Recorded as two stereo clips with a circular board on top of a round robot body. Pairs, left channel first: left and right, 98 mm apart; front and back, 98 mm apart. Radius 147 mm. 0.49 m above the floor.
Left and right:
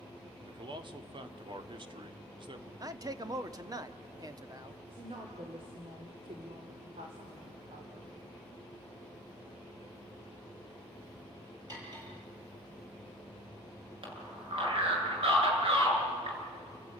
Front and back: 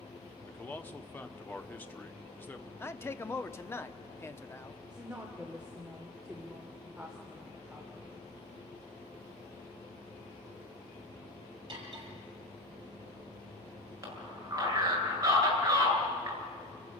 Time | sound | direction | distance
0.5 | a man speaking | 70° right | 1.5 m
2.8 | a man speaking | 55° right | 1.2 m
4.9 | a woman speaking | 100° right | 2.5 m
11.7 | cutlery clinking | 135° right | 8 m
14.0 | a man speaking | 120° right | 7.5 m